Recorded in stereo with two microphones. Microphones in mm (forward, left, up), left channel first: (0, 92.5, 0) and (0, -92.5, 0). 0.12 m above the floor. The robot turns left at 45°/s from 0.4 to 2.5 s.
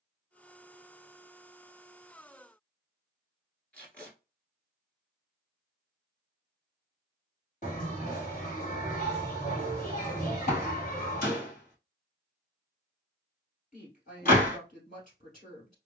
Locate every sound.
3.7 s tape being pulled: 5° left (ahead or behind), 1.6 m
7.6 s a bell: 45° left (ahead or behind), 2 m
10.5 s a door slam: 55° left (ahead or behind), 2 m
13.7 s a woman speaking: 45° left (ahead or behind), 2.5 m